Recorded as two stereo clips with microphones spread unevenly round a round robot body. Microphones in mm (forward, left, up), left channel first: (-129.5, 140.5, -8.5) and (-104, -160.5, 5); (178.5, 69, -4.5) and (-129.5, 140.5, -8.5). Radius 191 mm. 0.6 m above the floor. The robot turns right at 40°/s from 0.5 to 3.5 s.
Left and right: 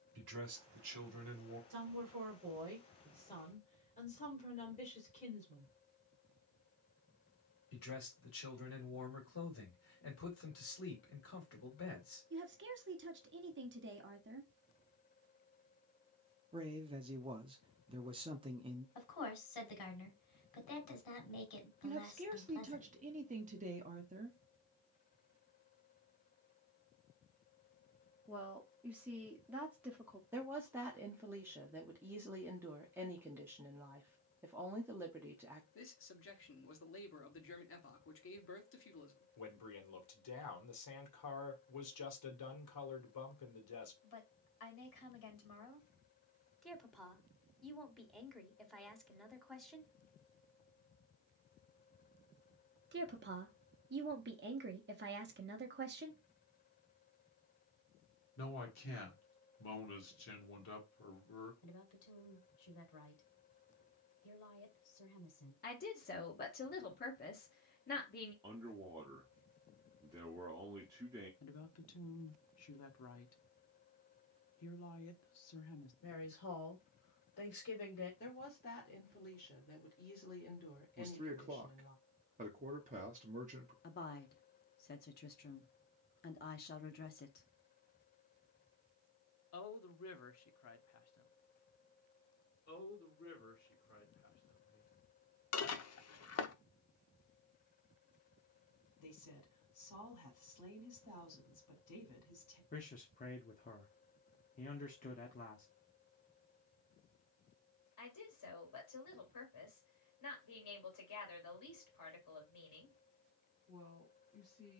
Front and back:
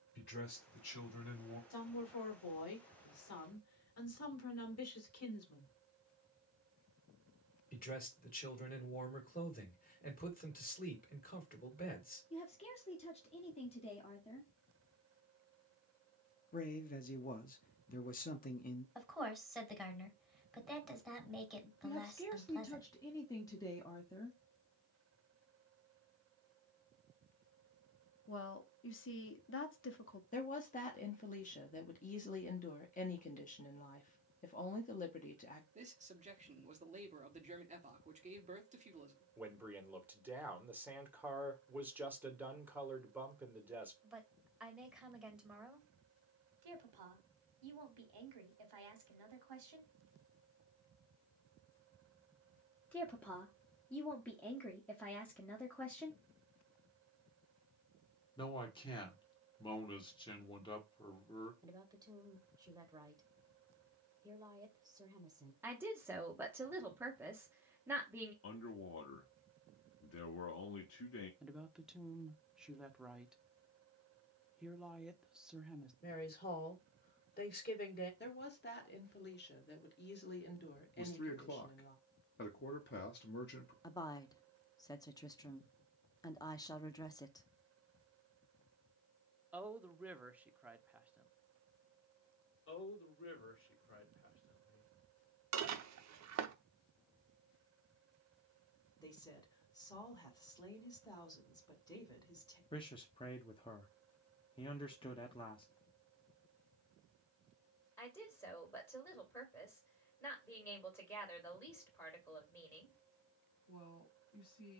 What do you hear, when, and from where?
0.1 s a man speaking: 70° right, 2.5 m; by 1.6 s 30° right, 2.5 m
1.7 s a woman speaking: 45° right, 1.8 m; by 5.7 s 25° left, 1.8 m
7.7 s a man speaking: 50° left, 2.5 m
12.3 s a woman speaking: 70° right, 0.9 m
16.5 s a man speaking: 25° right, 0.6 m
18.9 s a woman speaking: 80° left, 2.5 m
21.8 s a woman speaking: 75° right, 0.7 m
28.3 s a woman speaking: straight ahead, 0.9 m
30.3 s a woman speaking: 5° right, 0.9 m
35.8 s a man speaking: 110° left, 1.4 m
39.4 s a man speaking: 85° left, 1.9 m
44.0 s a woman speaking: 80° left, 2.5 m
46.6 s a woman speaking: 175° right, 1.8 m
52.9 s a woman speaking: 95° right, 1.0 m
58.4 s a man speaking: 60° left, 1.6 m
61.6 s a woman speaking: 90° left, 1.9 m
65.6 s a woman speaking: 90° left, 1.2 m
68.4 s a man speaking: 10° right, 0.8 m
71.4 s a woman speaking: 80° left, 1.0 m
76.0 s a woman speaking: 50° left, 2.5 m
78.2 s a woman speaking: 40° left, 1.6 m
81.0 s a man speaking: 35° right, 0.6 m
83.8 s a woman speaking: 60° left, 0.7 m
89.5 s a man speaking: 85° left, 0.9 m
92.7 s a man speaking: 35° left, 2 m
95.5 s dishes clattering: 130° left, 0.8 m
99.0 s a woman speaking: 70° left, 2.5 m
102.7 s a man speaking: 55° left, 0.8 m
108.0 s a woman speaking: 70° left, 2.5 m
113.7 s a woman speaking: 5° right, 1.5 m